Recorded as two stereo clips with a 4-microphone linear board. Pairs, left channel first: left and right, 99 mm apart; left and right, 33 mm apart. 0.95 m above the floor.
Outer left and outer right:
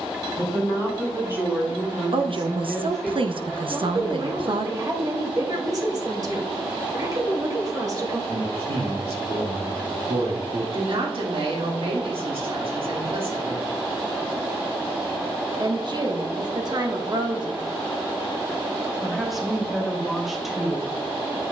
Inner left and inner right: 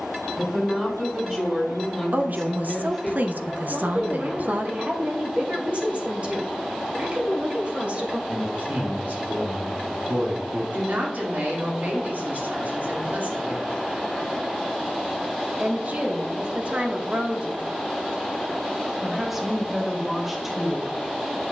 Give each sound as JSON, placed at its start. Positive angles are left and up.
{"t": 0.4, "sound": "a woman speaking", "side_deg": -30, "distance_m": 3.5}
{"t": 2.1, "sound": "a woman speaking", "side_deg": -60, "distance_m": 0.7}
{"t": 3.7, "sound": "a woman speaking", "side_deg": -40, "distance_m": 2.0}
{"t": 8.3, "sound": "a man speaking", "side_deg": -75, "distance_m": 2.0}
{"t": 10.7, "sound": "a woman speaking", "side_deg": -65, "distance_m": 1.8}
{"t": 15.6, "sound": "a woman speaking", "side_deg": -45, "distance_m": 1.2}
{"t": 19.0, "sound": "a woman speaking", "side_deg": 0, "distance_m": 1.5}